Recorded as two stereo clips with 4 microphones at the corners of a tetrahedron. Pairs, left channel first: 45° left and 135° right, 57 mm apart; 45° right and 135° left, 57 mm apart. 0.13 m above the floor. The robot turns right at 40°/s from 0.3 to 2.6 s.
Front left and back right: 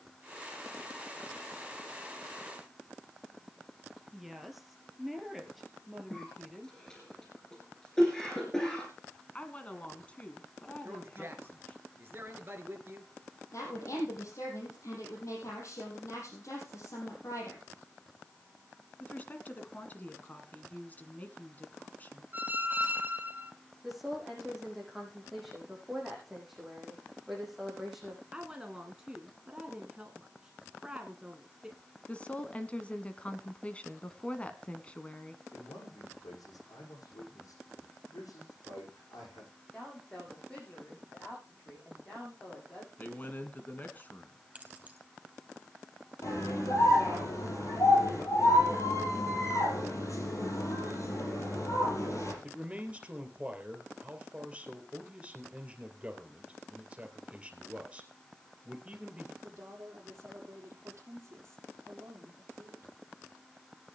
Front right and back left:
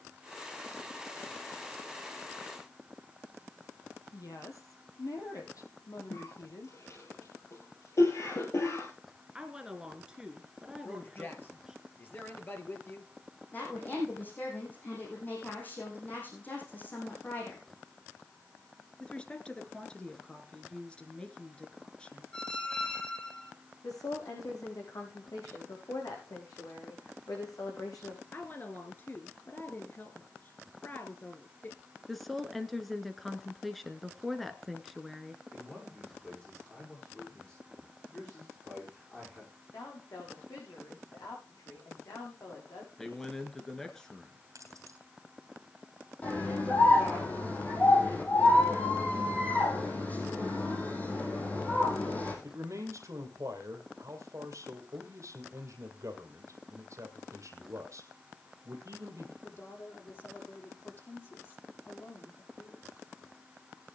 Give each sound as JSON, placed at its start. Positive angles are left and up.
{"t": 4.1, "sound": "a woman speaking", "azimuth_deg": -45, "distance_m": 2.5}
{"t": 6.1, "sound": "a cough", "azimuth_deg": -30, "distance_m": 2.5}
{"t": 9.3, "sound": "a woman speaking", "azimuth_deg": 80, "distance_m": 1.7}
{"t": 10.8, "sound": "a man speaking", "azimuth_deg": -90, "distance_m": 2.5}
{"t": 13.5, "sound": "a woman speaking", "azimuth_deg": 15, "distance_m": 4.5}
{"t": 19.0, "sound": "a woman speaking", "azimuth_deg": 15, "distance_m": 1.7}
{"t": 22.3, "sound": "a squeak", "azimuth_deg": -105, "distance_m": 1.3}
{"t": 23.8, "sound": "a woman speaking", "azimuth_deg": -45, "distance_m": 6.5}
{"t": 28.3, "sound": "a woman speaking", "azimuth_deg": -65, "distance_m": 1.3}
{"t": 32.1, "sound": "a woman speaking", "azimuth_deg": 45, "distance_m": 1.0}
{"t": 35.5, "sound": "a man speaking", "azimuth_deg": 30, "distance_m": 8.0}
{"t": 39.7, "sound": "a woman speaking", "azimuth_deg": -25, "distance_m": 7.0}
{"t": 43.0, "sound": "a man speaking", "azimuth_deg": 30, "distance_m": 1.9}
{"t": 44.5, "sound": "keys jangling", "azimuth_deg": 160, "distance_m": 3.0}
{"t": 46.2, "sound": "a scream", "azimuth_deg": 20, "distance_m": 5.0}
{"t": 52.4, "sound": "a man speaking", "azimuth_deg": 160, "distance_m": 2.5}
{"t": 59.4, "sound": "a woman speaking", "azimuth_deg": -90, "distance_m": 5.0}